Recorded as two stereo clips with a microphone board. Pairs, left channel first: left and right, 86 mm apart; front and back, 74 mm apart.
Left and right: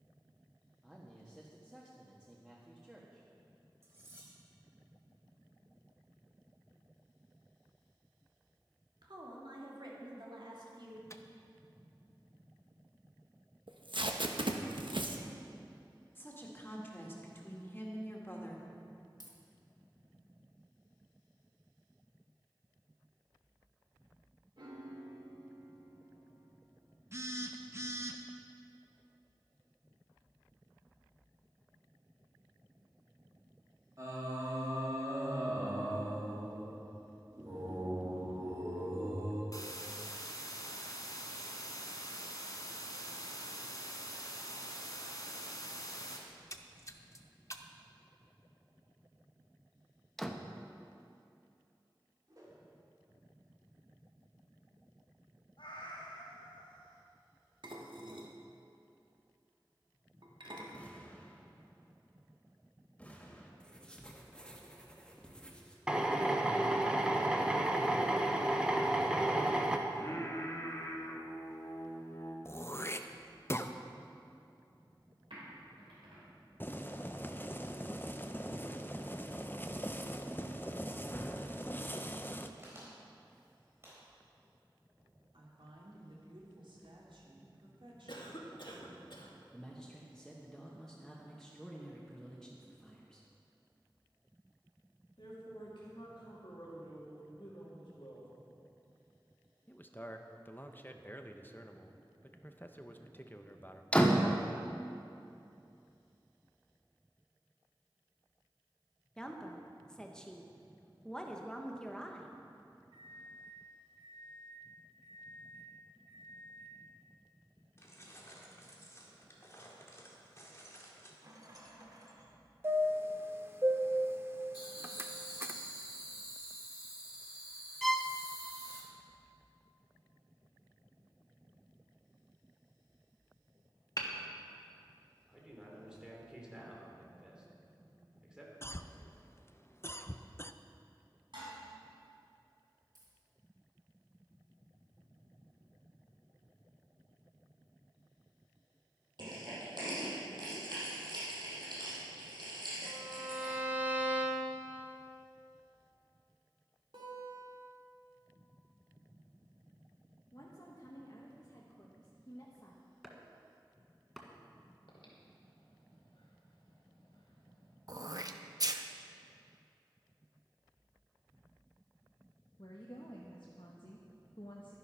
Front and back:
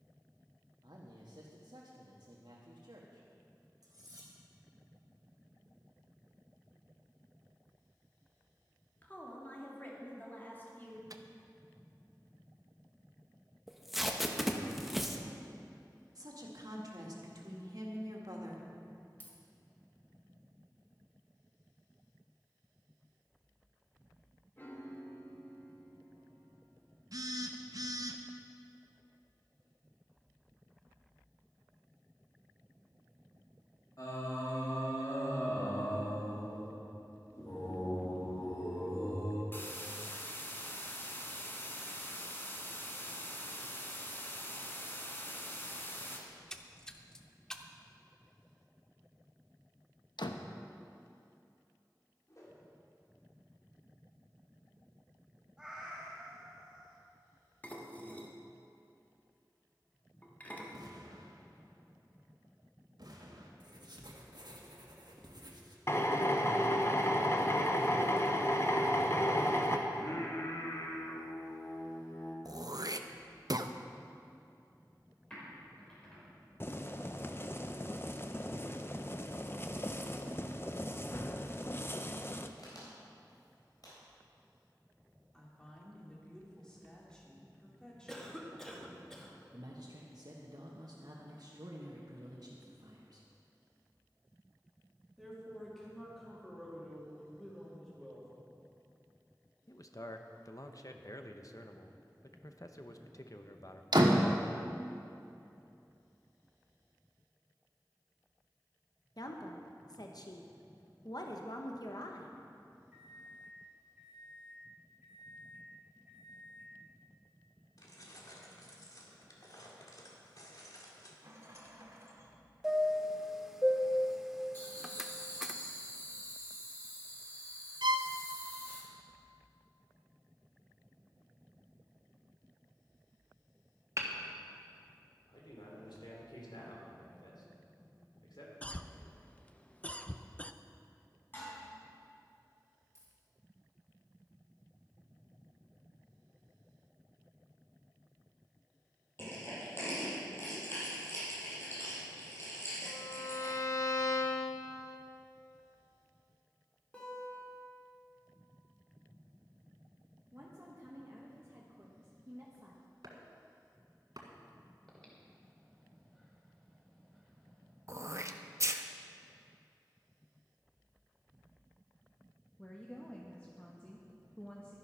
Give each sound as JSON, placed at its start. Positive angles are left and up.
{"t": 0.8, "sound": "a man speaking", "azimuth_deg": -170, "distance_m": 1.3}
{"t": 3.8, "sound": "cutlery clinking", "azimuth_deg": -145, "distance_m": 3.5}
{"t": 9.0, "sound": "a woman speaking", "azimuth_deg": -65, "distance_m": 2.5}
{"t": 11.1, "sound": "a microwave", "azimuth_deg": 145, "distance_m": 0.6}
{"t": 13.7, "sound": "tape being pulled", "azimuth_deg": -95, "distance_m": 0.9}
{"t": 16.1, "sound": "a woman speaking", "azimuth_deg": 155, "distance_m": 1.9}
{"t": 19.2, "sound": "a dropped coin", "azimuth_deg": 65, "distance_m": 1.7}
{"t": 24.6, "sound": "a piano", "azimuth_deg": -60, "distance_m": 1.5}
{"t": 27.1, "sound": "a phone buzzing", "azimuth_deg": -145, "distance_m": 0.8}
{"t": 34.0, "sound": "singing", "azimuth_deg": -40, "distance_m": 2.5}
{"t": 39.5, "sound": "a hiss", "azimuth_deg": 55, "distance_m": 1.7}
{"t": 46.3, "sound": "a splash", "azimuth_deg": 75, "distance_m": 0.7}
{"t": 50.2, "sound": "a door slam", "azimuth_deg": 5, "distance_m": 0.8}
{"t": 52.3, "sound": "a whoosh", "azimuth_deg": -45, "distance_m": 2.5}
{"t": 55.6, "sound": "a cat meowing", "azimuth_deg": 95, "distance_m": 3.5}
{"t": 57.6, "sound": "dishes clattering", "azimuth_deg": -70, "distance_m": 1.3}
{"t": 60.7, "sound": "an explosion", "azimuth_deg": 165, "distance_m": 1.7}
{"t": 63.6, "sound": "writing", "azimuth_deg": 170, "distance_m": 1.5}
{"t": 65.9, "sound": "a drill", "azimuth_deg": -20, "distance_m": 0.9}
{"t": 69.9, "sound": "singing", "azimuth_deg": 35, "distance_m": 1.6}
{"t": 72.5, "sound": "throat clearing", "azimuth_deg": 150, "distance_m": 0.5}
{"t": 75.3, "sound": "typing on a keyboard", "azimuth_deg": -75, "distance_m": 5.0}
{"t": 76.6, "sound": "boiling", "azimuth_deg": 35, "distance_m": 0.6}
{"t": 82.6, "sound": "a crack", "azimuth_deg": -30, "distance_m": 4.0}
{"t": 85.3, "sound": "a woman speaking", "azimuth_deg": -80, "distance_m": 3.0}
{"t": 88.1, "sound": "a cough", "azimuth_deg": 80, "distance_m": 2.0}
{"t": 89.5, "sound": "a man speaking", "azimuth_deg": 175, "distance_m": 1.3}
{"t": 95.2, "sound": "a man speaking", "azimuth_deg": 90, "distance_m": 2.5}
{"t": 99.7, "sound": "a man speaking", "azimuth_deg": 25, "distance_m": 0.8}
{"t": 103.9, "sound": "a door slam", "azimuth_deg": 165, "distance_m": 1.2}
{"t": 109.2, "sound": "a woman speaking", "azimuth_deg": 10, "distance_m": 0.9}
{"t": 112.9, "sound": "a microwave", "azimuth_deg": -120, "distance_m": 5.0}
{"t": 117.8, "sound": "keys jangling", "azimuth_deg": 35, "distance_m": 1.9}
{"t": 121.2, "sound": "a rattle", "azimuth_deg": -130, "distance_m": 1.6}
{"t": 122.6, "sound": "a chime", "azimuth_deg": -100, "distance_m": 0.7}
{"t": 124.5, "sound": "laughter", "azimuth_deg": 60, "distance_m": 1.8}
{"t": 127.8, "sound": "a violin", "azimuth_deg": 175, "distance_m": 0.5}
{"t": 134.0, "sound": "hammering", "azimuth_deg": 135, "distance_m": 1.4}
{"t": 135.3, "sound": "a man speaking", "azimuth_deg": -10, "distance_m": 3.0}
{"t": 138.6, "sound": "a cough", "azimuth_deg": 55, "distance_m": 0.5}
{"t": 141.3, "sound": "dishes clattering", "azimuth_deg": -60, "distance_m": 5.0}
{"t": 142.9, "sound": "a dropped coin", "azimuth_deg": -130, "distance_m": 5.0}
{"t": 149.2, "sound": "crushing", "azimuth_deg": -55, "distance_m": 5.0}
{"t": 152.9, "sound": "a violin", "azimuth_deg": -25, "distance_m": 1.0}
{"t": 156.9, "sound": "a guitar", "azimuth_deg": -75, "distance_m": 2.5}
{"t": 160.3, "sound": "a woman speaking", "azimuth_deg": 125, "distance_m": 1.1}
{"t": 163.0, "sound": "chopping", "azimuth_deg": 180, "distance_m": 1.6}
{"t": 164.9, "sound": "breathing", "azimuth_deg": 80, "distance_m": 2.5}
{"t": 167.9, "sound": "throat clearing", "azimuth_deg": -130, "distance_m": 0.6}
{"t": 172.6, "sound": "a woman speaking", "azimuth_deg": 70, "distance_m": 1.0}